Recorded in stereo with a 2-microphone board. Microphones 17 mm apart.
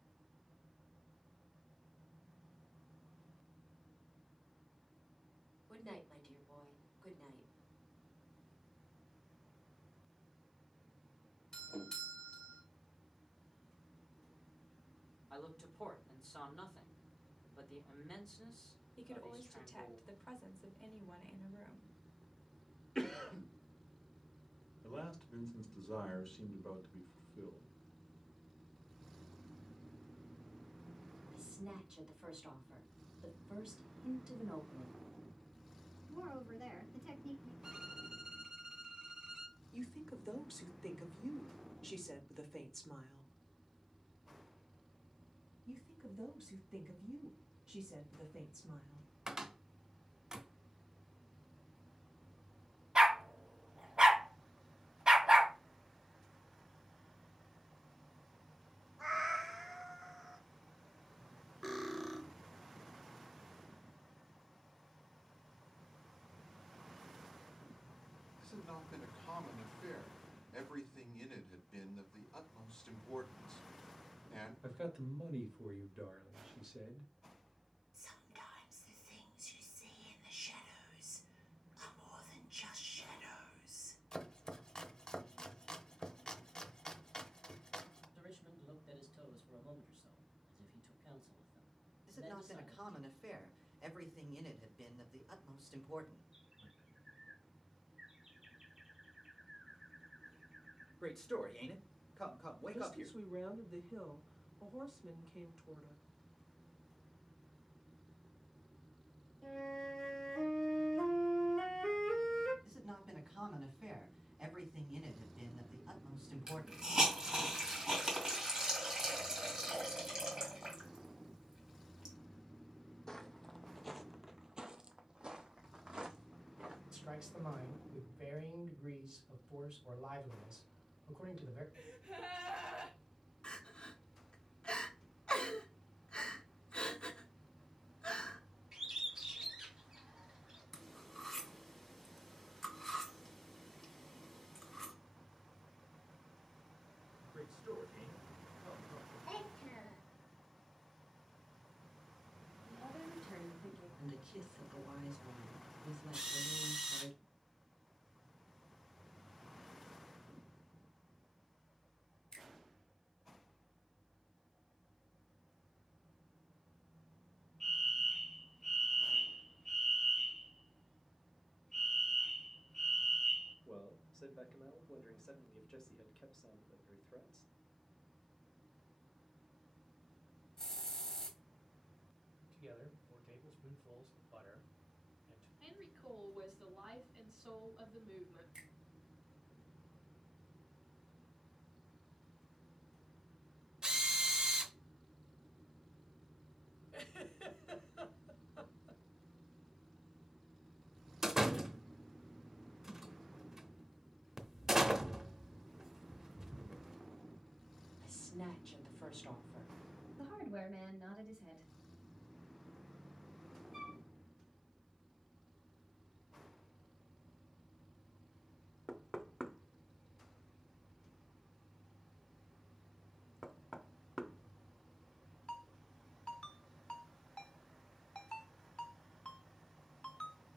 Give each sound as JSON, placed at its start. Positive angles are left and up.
{"t": 5.7, "sound": "a woman speaking", "side_deg": 20, "distance_m": 2.0}
{"t": 11.5, "sound": "a doorbell", "side_deg": 30, "distance_m": 1.6}
{"t": 15.3, "sound": "a man speaking", "side_deg": 15, "distance_m": 1.4}
{"t": 19.0, "sound": "a woman speaking", "side_deg": 25, "distance_m": 1.0}
{"t": 22.9, "sound": "a cough", "side_deg": 20, "distance_m": 0.9}
{"t": 24.8, "sound": "a man speaking", "side_deg": 10, "distance_m": 1.2}
{"t": 31.3, "sound": "a woman speaking", "side_deg": -50, "distance_m": 2.0}
{"t": 36.1, "sound": "a woman speaking", "side_deg": -25, "distance_m": 0.9}
{"t": 37.6, "sound": "a violin", "side_deg": -60, "distance_m": 1.8}
{"t": 39.7, "sound": "a woman speaking", "side_deg": 15, "distance_m": 1.0}
{"t": 45.7, "sound": "a woman speaking", "side_deg": -45, "distance_m": 1.6}
{"t": 49.3, "sound": "a cupboard door", "side_deg": -40, "distance_m": 0.6}
{"t": 53.0, "sound": "a dog barking", "side_deg": -60, "distance_m": 1.1}
{"t": 59.0, "sound": "a cat meowing", "side_deg": -15, "distance_m": 0.8}
{"t": 61.6, "sound": "cutlery clinking", "side_deg": 0, "distance_m": 0.8}
{"t": 68.4, "sound": "a man speaking", "side_deg": 35, "distance_m": 1.1}
{"t": 74.6, "sound": "a man speaking", "side_deg": -35, "distance_m": 1.1}
{"t": 77.9, "sound": "whispering", "side_deg": -20, "distance_m": 1.1}
{"t": 84.1, "sound": "chopping", "side_deg": 50, "distance_m": 0.5}
{"t": 88.2, "sound": "a man speaking", "side_deg": -55, "distance_m": 2.0}
{"t": 92.1, "sound": "a man speaking", "side_deg": -10, "distance_m": 1.1}
{"t": 96.3, "sound": "a bird", "side_deg": -50, "distance_m": 2.5}
{"t": 101.0, "sound": "a man speaking", "side_deg": 10, "distance_m": 0.8}
{"t": 102.7, "sound": "a woman speaking", "side_deg": -20, "distance_m": 1.2}
{"t": 109.4, "sound": "a flute", "side_deg": 25, "distance_m": 1.5}
{"t": 112.7, "sound": "a man speaking", "side_deg": -50, "distance_m": 2.5}
{"t": 116.5, "sound": "a hiss", "side_deg": -40, "distance_m": 2.5}
{"t": 123.1, "sound": "footsteps", "side_deg": 30, "distance_m": 0.9}
{"t": 126.9, "sound": "a man speaking", "side_deg": -50, "distance_m": 2.5}
{"t": 131.7, "sound": "a gasp", "side_deg": -70, "distance_m": 1.4}
{"t": 133.4, "sound": "crying", "side_deg": 85, "distance_m": 0.8}
{"t": 138.7, "sound": "a bird", "side_deg": -50, "distance_m": 2.0}
{"t": 140.7, "sound": "cutlery clinking", "side_deg": 5, "distance_m": 1.5}
{"t": 147.3, "sound": "a man speaking", "side_deg": -50, "distance_m": 2.0}
{"t": 149.3, "sound": "a child speaking", "side_deg": 55, "distance_m": 1.1}
{"t": 152.7, "sound": "a woman speaking", "side_deg": 15, "distance_m": 2.0}
{"t": 154.0, "sound": "a woman speaking", "side_deg": -60, "distance_m": 2.5}
{"t": 156.1, "sound": "a drill", "side_deg": -55, "distance_m": 2.5}
{"t": 162.3, "sound": "a finger snap", "side_deg": 45, "distance_m": 1.5}
{"t": 167.6, "sound": "a fire alarm", "side_deg": 15, "distance_m": 1.8}
{"t": 173.7, "sound": "a man speaking", "side_deg": 35, "distance_m": 1.1}
{"t": 180.6, "sound": "a hiss", "side_deg": 25, "distance_m": 1.9}
{"t": 182.4, "sound": "a man speaking", "side_deg": -35, "distance_m": 1.3}
{"t": 185.6, "sound": "a woman speaking", "side_deg": -35, "distance_m": 1.5}
{"t": 188.5, "sound": "a finger snap", "side_deg": -60, "distance_m": 1.8}
{"t": 193.8, "sound": "a drill", "side_deg": -55, "distance_m": 0.6}
{"t": 196.9, "sound": "a giggle", "side_deg": 40, "distance_m": 0.7}
{"t": 201.2, "sound": "a door slam", "side_deg": -30, "distance_m": 0.7}
{"t": 208.0, "sound": "a woman speaking", "side_deg": 15, "distance_m": 2.0}
{"t": 210.2, "sound": "a woman speaking", "side_deg": -60, "distance_m": 1.8}
{"t": 213.7, "sound": "a flute", "side_deg": -55, "distance_m": 2.0}
{"t": 218.9, "sound": "knocking", "side_deg": 15, "distance_m": 0.6}
{"t": 225.5, "sound": "a ringtone", "side_deg": 75, "distance_m": 1.2}